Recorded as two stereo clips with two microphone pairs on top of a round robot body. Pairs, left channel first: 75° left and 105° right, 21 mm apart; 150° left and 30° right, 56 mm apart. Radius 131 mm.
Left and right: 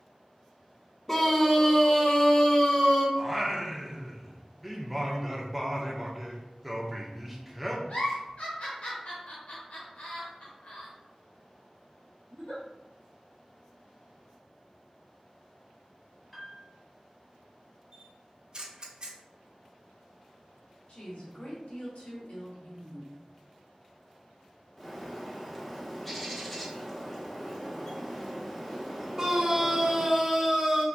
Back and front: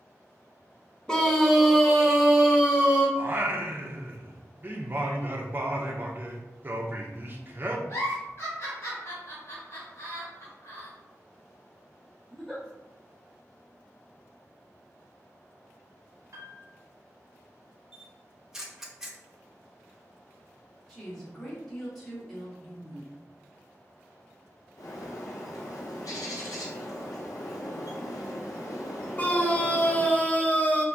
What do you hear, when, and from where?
1.1 s a scream: 100° left, 1.1 m; by 3.0 s 40° left, 2 m
3.1 s singing: 5° right, 0.8 m
7.9 s a giggle: 100° left, 0.6 m
12.3 s a giggle: 55° left, 1.9 m
16.3 s a piano: 5° right, 1.2 m
17.9 s a camera shutter: 100° right, 1.1 m
20.9 s a woman speaking: 60° left, 2 m
24.8 s a bird: 155° left, 0.8 m
29.2 s a scream: 170° right, 1.2 m